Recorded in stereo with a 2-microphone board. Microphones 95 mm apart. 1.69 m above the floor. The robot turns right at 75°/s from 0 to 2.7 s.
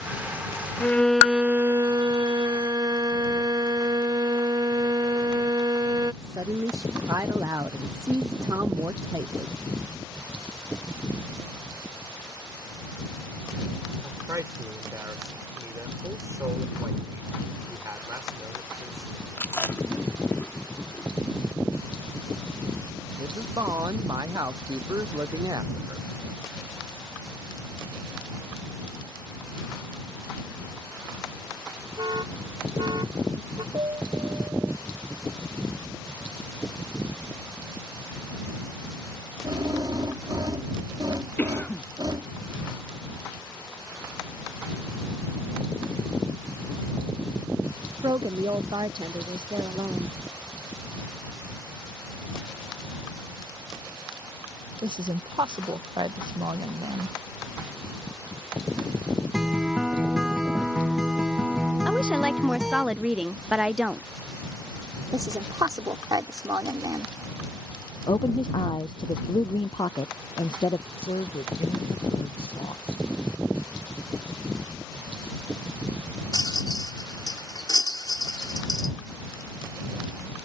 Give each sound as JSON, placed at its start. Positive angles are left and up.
{"t": 0.8, "sound": "a violin", "azimuth_deg": 150}
{"t": 6.2, "sound": "a woman speaking", "side_deg": -40}
{"t": 14.0, "sound": "a man speaking", "side_deg": -35}
{"t": 19.4, "sound": "chewing", "side_deg": 25}
{"t": 23.2, "sound": "a woman speaking", "side_deg": -45}
{"t": 32.0, "sound": "an alarm", "side_deg": -55}
{"t": 33.7, "sound": "a piano", "side_deg": -55}
{"t": 39.4, "sound": "a drill", "side_deg": -50}
{"t": 41.4, "sound": "a cough", "side_deg": 20}
{"t": 48.0, "sound": "a woman speaking", "side_deg": -50}
{"t": 54.8, "sound": "a woman speaking", "side_deg": -55}
{"t": 59.3, "sound": "a guitar", "side_deg": -5}
{"t": 61.9, "sound": "a woman speaking", "side_deg": -10}
{"t": 65.1, "sound": "a woman speaking", "side_deg": -45}
{"t": 68.1, "sound": "a woman speaking", "side_deg": 55}
{"t": 71.0, "sound": "a woman speaking", "side_deg": 70}
{"t": 76.3, "sound": "a rattle", "side_deg": 50}